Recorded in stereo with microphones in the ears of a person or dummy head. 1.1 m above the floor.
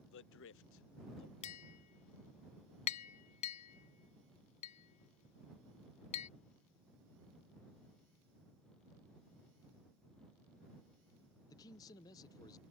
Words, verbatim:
the drift. The King sent a message for his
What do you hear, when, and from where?
0.1 s a man speaking: 70° left (ahead or behind)
1.4 s tapping: 35° left (ahead or behind)
11.5 s a man speaking: 20° left (ahead or behind)